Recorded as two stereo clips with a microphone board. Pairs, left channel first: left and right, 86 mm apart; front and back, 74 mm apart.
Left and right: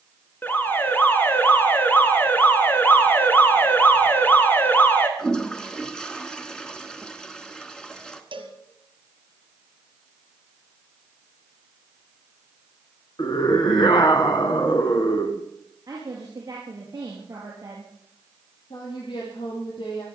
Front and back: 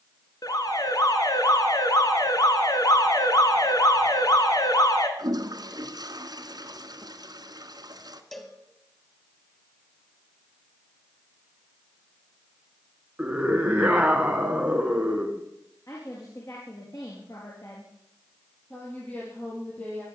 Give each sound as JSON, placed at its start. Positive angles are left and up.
{"t": 0.4, "sound": "an alarm", "azimuth_deg": 25, "distance_m": 2.0}
{"t": 5.2, "sound": "a toilet flushing", "azimuth_deg": 170, "distance_m": 1.4}
{"t": 8.3, "sound": "a cowbell", "azimuth_deg": -85, "distance_m": 2.5}
{"t": 13.2, "sound": "a scream", "azimuth_deg": 110, "distance_m": 2.5}
{"t": 15.9, "sound": "a woman speaking", "azimuth_deg": -40, "distance_m": 4.5}
{"t": 18.7, "sound": "a woman speaking", "azimuth_deg": 75, "distance_m": 6.0}